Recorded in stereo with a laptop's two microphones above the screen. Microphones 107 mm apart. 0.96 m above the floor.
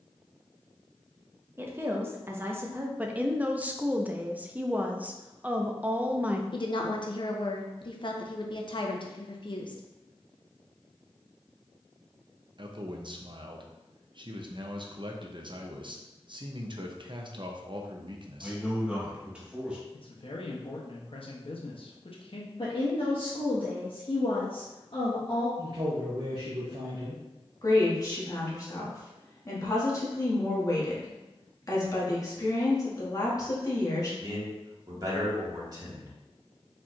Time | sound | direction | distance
1.6 | a woman speaking | 20° right (ahead or behind) | 0.9 m
3.0 | a woman speaking | 15° right (ahead or behind) | 0.6 m
6.5 | a woman speaking | 50° left (ahead or behind) | 0.7 m
12.6 | a man speaking | 50° right (ahead or behind) | 0.6 m
18.4 | a man speaking | 10° right (ahead or behind) | 1.4 m
19.9 | a man speaking | 55° left (ahead or behind) | 0.8 m
22.6 | a woman speaking | 55° left (ahead or behind) | 1.3 m
25.6 | a man speaking | 40° right (ahead or behind) | 1.0 m
27.6 | a woman speaking | 35° left (ahead or behind) | 1.7 m
34.2 | a man speaking | 35° right (ahead or behind) | 1.9 m